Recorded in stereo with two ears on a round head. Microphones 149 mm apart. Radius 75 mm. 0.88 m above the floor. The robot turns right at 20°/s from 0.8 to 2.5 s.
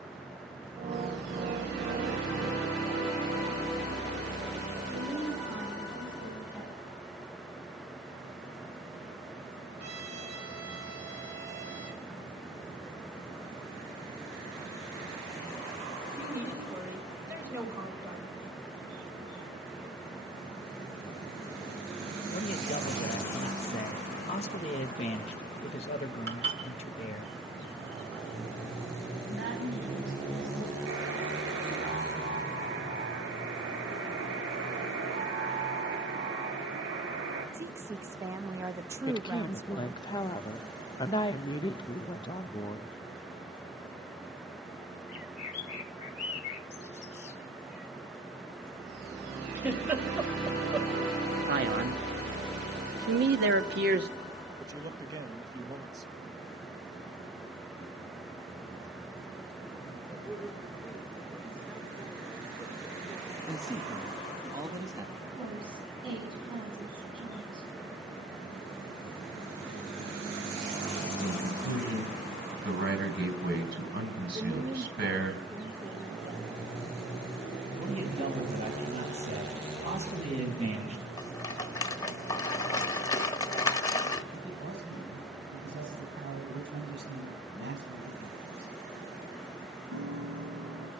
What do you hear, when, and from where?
4.9 s a woman speaking: 10° right (ahead or behind), 8.5 m
9.8 s a trumpet: 65° right (ahead or behind), 7 m
16.1 s a woman speaking: 15° right (ahead or behind), 5 m
22.3 s a man speaking: 40° left (ahead or behind), 1.0 m
26.3 s dishes clattering: 70° right (ahead or behind), 5 m
29.3 s a woman speaking: 80° right, 8 m
30.9 s a buzzer: 85° right, 7.5 m
37.5 s a woman speaking: 15° right (ahead or behind), 0.6 m
39.1 s a woman speaking: 25° left (ahead or behind), 0.7 m
45.1 s a bird: 40° left (ahead or behind), 1.0 m
49.5 s a giggle: 10° right (ahead or behind), 2.0 m
51.5 s a man speaking: 65° right (ahead or behind), 1.2 m
54.6 s a man speaking: 25° right (ahead or behind), 1.1 m
60.0 s a man speaking: 15° right (ahead or behind), 3.5 m
63.5 s a man speaking: 20° right (ahead or behind), 1.1 m
65.2 s a woman speaking: 30° right (ahead or behind), 8 m
71.2 s a man speaking: 70° right (ahead or behind), 5 m
74.3 s a woman speaking: 35° right (ahead or behind), 1.5 m
77.8 s a man speaking: 40° right (ahead or behind), 5.5 m
81.2 s a rattle: 25° left (ahead or behind), 1.6 m
84.3 s a man speaking: 75° right (ahead or behind), 6 m
89.9 s a piano: 85° right, 4.5 m